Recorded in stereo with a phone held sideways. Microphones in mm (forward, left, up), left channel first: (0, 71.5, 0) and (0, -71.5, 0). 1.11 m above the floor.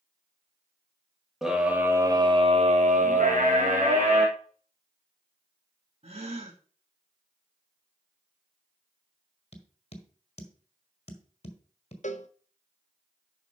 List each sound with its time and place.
1.4 s a scream: 5° right (ahead or behind), 2 m; by 4.3 s 60° right (ahead or behind), 3 m
6.0 s a gasp: 50° right (ahead or behind), 1.8 m
9.5 s tapping: 45° left (ahead or behind), 1.5 m
12.0 s a cowbell: 60° left (ahead or behind), 0.7 m